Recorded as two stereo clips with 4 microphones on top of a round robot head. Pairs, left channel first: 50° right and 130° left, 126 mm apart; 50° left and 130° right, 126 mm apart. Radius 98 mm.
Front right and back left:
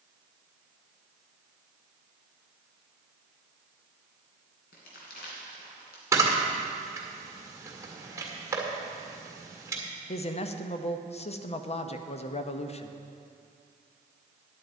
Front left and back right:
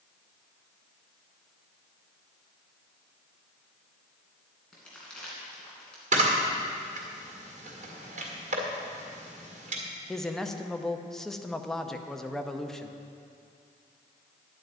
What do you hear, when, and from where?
4.7 s crumpling: 35° right, 2.5 m
6.1 s a camera shutter: 160° right, 1.9 m
10.1 s a man speaking: 40° right, 0.7 m